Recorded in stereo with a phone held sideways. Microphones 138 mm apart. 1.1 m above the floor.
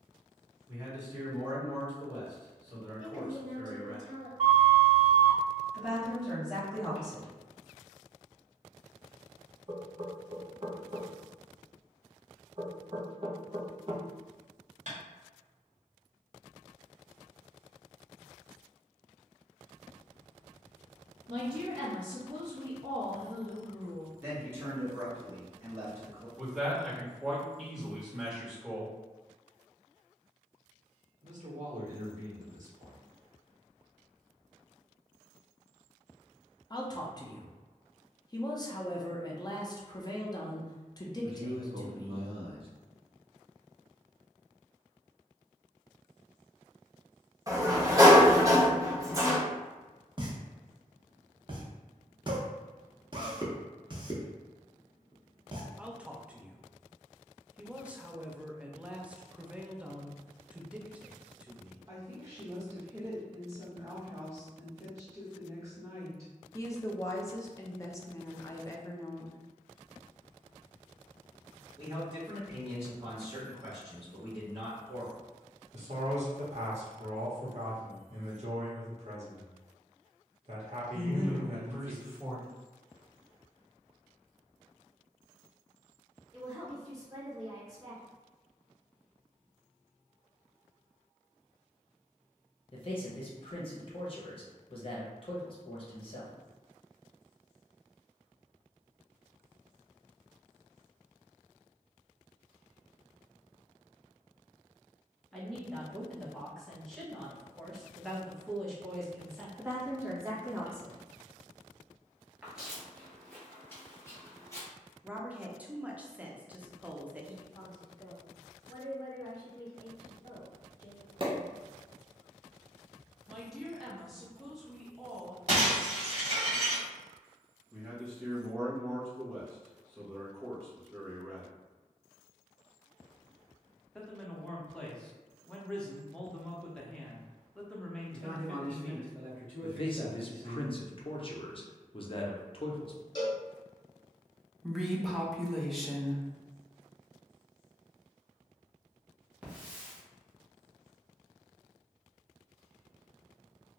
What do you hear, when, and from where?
0.7 s a man speaking: 15° right (ahead or behind), 1.9 m
3.0 s a woman speaking: 55° right (ahead or behind), 1.2 m
4.4 s a flute: 10° right (ahead or behind), 1.8 m
5.7 s a woman speaking: 5° right (ahead or behind), 1.5 m
9.7 s knocking: 35° right (ahead or behind), 0.6 m
14.9 s tapping: 60° right (ahead or behind), 1.2 m
21.3 s a woman speaking: 35° right (ahead or behind), 0.9 m
24.2 s a man speaking: 15° right (ahead or behind), 1.5 m
26.4 s a man speaking: 5° right (ahead or behind), 1.5 m
31.2 s a man speaking: 65° right (ahead or behind), 1.1 m
36.7 s a man speaking: 30° left (ahead or behind), 0.5 m
41.2 s a man speaking: 40° right (ahead or behind), 0.9 m
47.5 s a sliding door: 25° right (ahead or behind), 0.9 m
50.2 s a pop: 35° right (ahead or behind), 0.7 m
55.8 s a man speaking: 10° right (ahead or behind), 0.5 m
61.9 s a woman speaking: 20° right (ahead or behind), 1.5 m
66.5 s a woman speaking: 20° left (ahead or behind), 0.5 m
71.8 s a man speaking: 25° right (ahead or behind), 1.5 m
75.7 s a man speaking: 55° right (ahead or behind), 1.1 m
80.9 s a woman speaking: 15° right (ahead or behind), 1.7 m
86.3 s a woman speaking: 20° right (ahead or behind), 1.4 m
92.7 s a man speaking: 40° left (ahead or behind), 1.1 m
105.3 s a woman speaking: centre (ahead or behind), 1.1 m
109.6 s a woman speaking: 15° right (ahead or behind), 1.0 m
112.4 s footsteps: 10° right (ahead or behind), 1.1 m; by 114.7 s 25° left (ahead or behind), 1.7 m
115.0 s a woman speaking: 10° right (ahead or behind), 0.5 m
117.5 s a woman speaking: 30° left (ahead or behind), 1.0 m
121.2 s a pop: 40° right (ahead or behind), 0.6 m
123.3 s a woman speaking: centre (ahead or behind), 0.8 m
125.5 s breaking glass: 50° right (ahead or behind), 1.4 m
127.7 s a man speaking: 15° right (ahead or behind), 1.0 m
133.9 s a man speaking: 5° left (ahead or behind), 0.7 m
138.1 s a man speaking: 10° left (ahead or behind), 1.4 m
139.6 s a man speaking: 40° left (ahead or behind), 0.6 m
143.2 s a cowbell: 35° left (ahead or behind), 1.7 m
144.6 s a woman speaking: centre (ahead or behind), 0.8 m
149.4 s a hiss: 10° right (ahead or behind), 0.9 m